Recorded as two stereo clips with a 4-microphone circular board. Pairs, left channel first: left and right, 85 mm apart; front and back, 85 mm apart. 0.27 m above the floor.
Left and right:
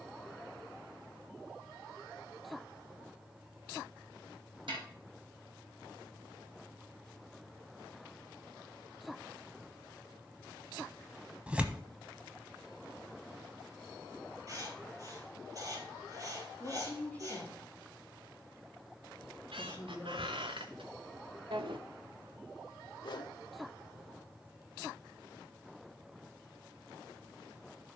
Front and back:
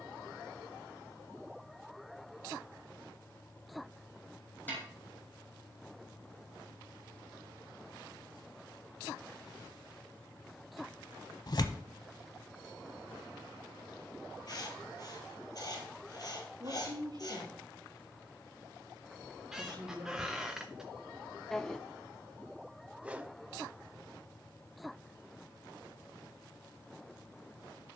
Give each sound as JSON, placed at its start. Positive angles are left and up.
{"t": 4.7, "sound": "a snare drum", "azimuth_deg": -70, "distance_m": 4.5}
{"t": 11.5, "sound": "tearing paper", "azimuth_deg": -15, "distance_m": 0.8}
{"t": 14.5, "sound": "writing", "azimuth_deg": -40, "distance_m": 2.5}
{"t": 16.6, "sound": "a woman speaking", "azimuth_deg": 155, "distance_m": 3.0}
{"t": 19.2, "sound": "a squeak", "azimuth_deg": -95, "distance_m": 1.2}
{"t": 21.5, "sound": "a drawer", "azimuth_deg": -85, "distance_m": 0.5}
{"t": 23.0, "sound": "a whoosh", "azimuth_deg": 110, "distance_m": 0.5}